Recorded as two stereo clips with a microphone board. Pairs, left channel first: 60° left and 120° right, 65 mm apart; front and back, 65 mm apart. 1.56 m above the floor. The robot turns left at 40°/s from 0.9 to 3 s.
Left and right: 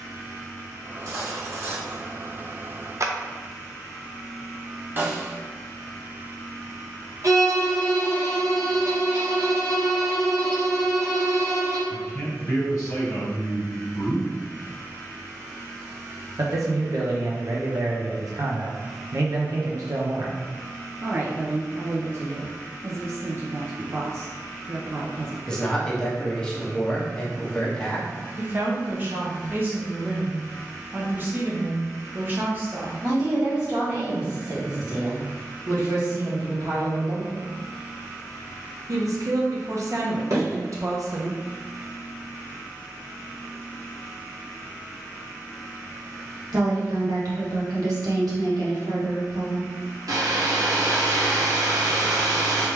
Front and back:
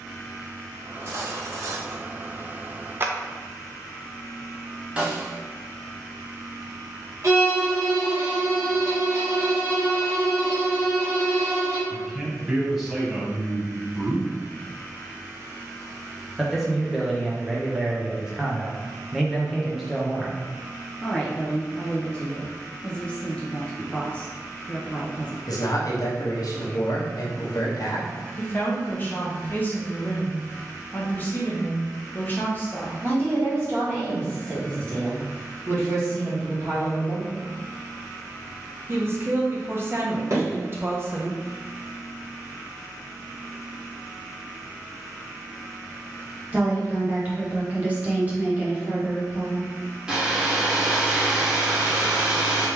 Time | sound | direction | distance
0.8 | cutlery clinking | 130° right | 1.2 m
3.0 | a clap | 135° right | 0.5 m
5.0 | a snare drum | 125° right | 1.0 m
7.2 | a violin | 145° right | 1.3 m
11.9 | a man speaking | 100° left | 1.0 m
16.4 | a man speaking | 95° right | 0.6 m
21.0 | a woman speaking | 75° right | 0.7 m
25.5 | a man speaking | 15° right | 0.9 m
28.4 | a woman speaking | 60° right | 1.1 m
33.0 | a woman speaking | 135° right | 1.8 m
38.9 | a woman speaking | 135° right | 0.8 m
40.3 | hammering | 145° right | 1.8 m
46.5 | a woman speaking | 115° right | 1.4 m
50.1 | a hair dryer | 105° right | 1.0 m